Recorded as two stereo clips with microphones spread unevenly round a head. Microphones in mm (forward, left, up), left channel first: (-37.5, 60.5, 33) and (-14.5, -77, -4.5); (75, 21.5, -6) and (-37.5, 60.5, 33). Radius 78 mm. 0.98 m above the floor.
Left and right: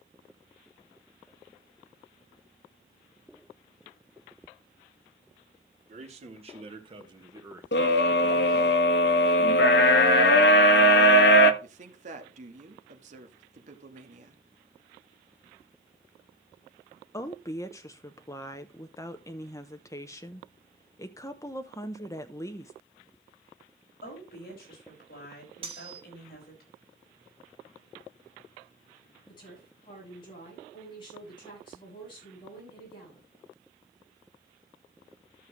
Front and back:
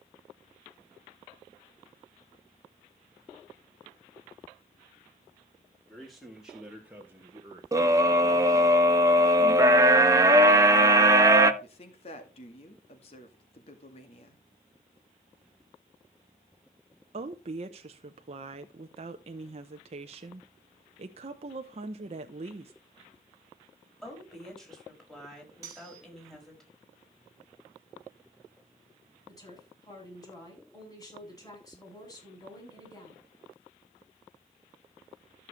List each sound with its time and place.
5.9 s a man speaking: 100° right, 2.5 m; by 8.7 s 135° left, 1.1 m
7.7 s a scream: 95° left, 1.5 m
11.6 s a woman speaking: 50° right, 1.8 m
17.1 s a woman speaking: 175° left, 0.7 m
24.0 s a woman speaking: 65° left, 5.5 m
25.6 s cutlery clinking: 130° right, 2 m
29.2 s a woman speaking: 40° left, 7.5 m